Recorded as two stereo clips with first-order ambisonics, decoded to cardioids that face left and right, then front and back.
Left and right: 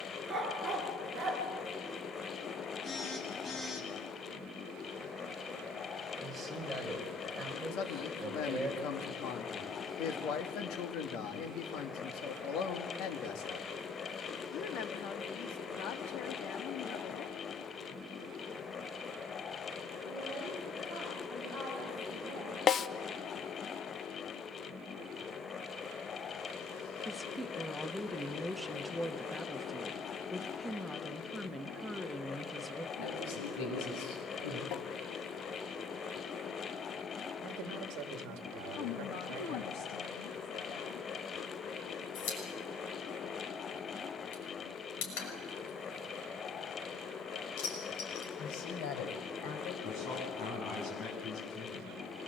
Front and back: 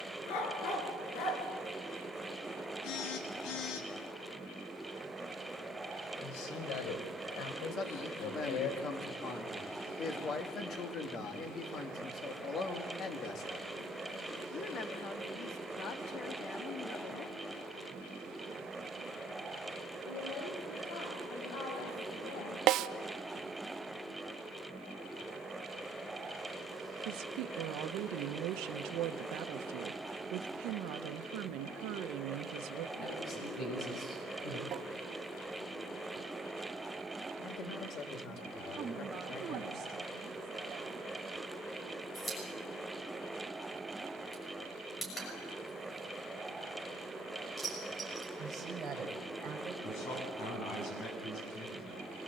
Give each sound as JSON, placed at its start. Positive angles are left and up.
{"t": 0.3, "sound": "a dog barking", "azimuth_deg": -5, "distance_m": 4.5}
{"t": 2.8, "sound": "a phone buzzing", "azimuth_deg": 20, "distance_m": 3.0}
{"t": 6.2, "sound": "a man speaking", "azimuth_deg": 0, "distance_m": 4.5}
{"t": 7.7, "sound": "a man speaking", "azimuth_deg": 55, "distance_m": 2.5}
{"t": 14.5, "sound": "a woman speaking", "azimuth_deg": 55, "distance_m": 1.8}
{"t": 20.0, "sound": "a woman speaking", "azimuth_deg": 0, "distance_m": 7.0}
{"t": 22.7, "sound": "a snare drum", "azimuth_deg": 150, "distance_m": 0.6}
{"t": 27.1, "sound": "a woman speaking", "azimuth_deg": 180, "distance_m": 1.2}
{"t": 33.0, "sound": "a man speaking", "azimuth_deg": 60, "distance_m": 9.0}
{"t": 34.7, "sound": "tapping", "azimuth_deg": 125, "distance_m": 0.9}
{"t": 37.4, "sound": "a man speaking", "azimuth_deg": -55, "distance_m": 2.5}
{"t": 38.8, "sound": "a woman speaking", "azimuth_deg": 115, "distance_m": 2.0}
{"t": 42.1, "sound": "a pop", "azimuth_deg": 80, "distance_m": 6.0}
{"t": 48.4, "sound": "a man speaking", "azimuth_deg": 110, "distance_m": 5.5}
{"t": 49.8, "sound": "a man speaking", "azimuth_deg": 35, "distance_m": 9.5}